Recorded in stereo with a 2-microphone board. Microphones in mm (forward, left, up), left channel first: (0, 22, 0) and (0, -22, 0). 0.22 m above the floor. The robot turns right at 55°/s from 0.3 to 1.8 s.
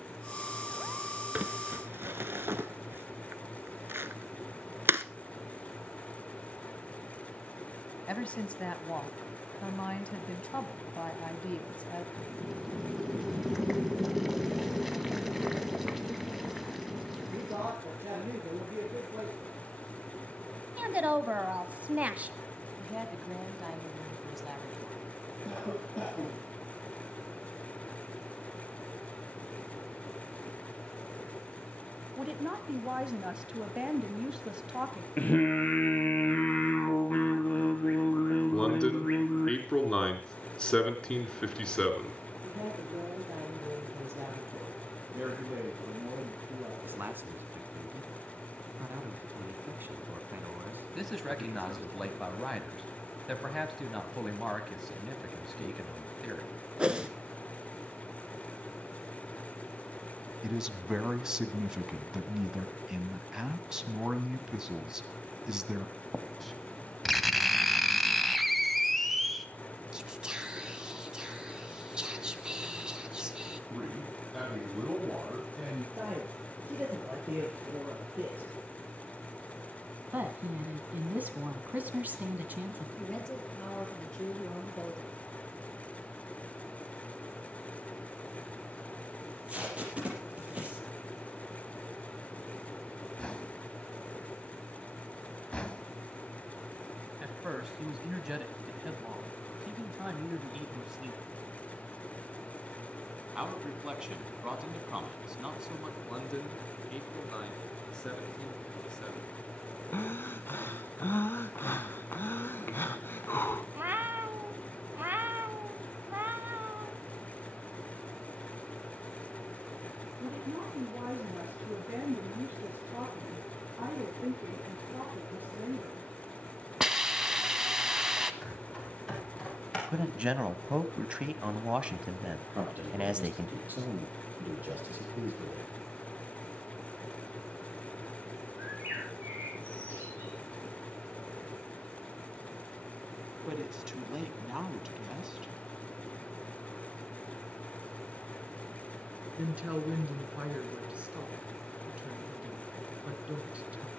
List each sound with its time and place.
1.4 s crumpling: 40° right (ahead or behind), 0.7 m; by 5.0 s 65° right (ahead or behind), 0.7 m
8.1 s a woman speaking: 35° left (ahead or behind), 1.3 m
12.2 s boiling: 5° right (ahead or behind), 0.9 m
17.3 s a man speaking: 65° right (ahead or behind), 3.5 m
20.8 s a woman speaking: 35° right (ahead or behind), 1.1 m
22.8 s a woman speaking: centre (ahead or behind), 2 m
25.4 s a cough: 20° left (ahead or behind), 7.5 m
32.2 s a woman speaking: 20° right (ahead or behind), 1.0 m
35.2 s singing: 40° left (ahead or behind), 1.6 m
38.5 s a man speaking: 20° left (ahead or behind), 3.5 m
42.4 s a woman speaking: 70° right (ahead or behind), 6 m
45.1 s a man speaking: 50° right (ahead or behind), 2 m
46.8 s a man speaking: 55° right (ahead or behind), 1.6 m
51.0 s a man speaking: 5° left (ahead or behind), 1.7 m
56.8 s a whoosh: 25° right (ahead or behind), 1.1 m
60.4 s a man speaking: 15° right (ahead or behind), 1.3 m
66.1 s writing: centre (ahead or behind), 1.2 m
69.9 s whispering: 20° right (ahead or behind), 1.2 m
73.7 s a man speaking: centre (ahead or behind), 6.5 m
75.9 s a man speaking: 45° right (ahead or behind), 4.5 m
80.1 s a woman speaking: 45° right (ahead or behind), 2 m
83.0 s a woman speaking: 20° left (ahead or behind), 5 m
89.2 s tape being pulled: 30° right (ahead or behind), 6 m
93.2 s knocking: 25° left (ahead or behind), 0.9 m
97.2 s a man speaking: 15° right (ahead or behind), 1.3 m
103.3 s a man speaking: 20° right (ahead or behind), 2.5 m
106.0 s a man speaking: 20° left (ahead or behind), 3 m
109.9 s breathing: 60° left (ahead or behind), 1.1 m
113.7 s a cat meowing: 55° right (ahead or behind), 0.9 m
120.2 s a woman speaking: 50° right (ahead or behind), 3.5 m
126.8 s a hiss: 15° right (ahead or behind), 1.2 m
128.4 s running footsteps: 5° left (ahead or behind), 7.5 m; by 129.8 s 15° left (ahead or behind), 8 m
129.9 s a man speaking: 25° right (ahead or behind), 1.0 m
132.5 s a man speaking: 45° right (ahead or behind), 6 m
138.6 s a bird: 60° right (ahead or behind), 8.5 m
143.5 s a woman speaking: 15° right (ahead or behind), 1.4 m
149.4 s a woman speaking: 30° right (ahead or behind), 2.5 m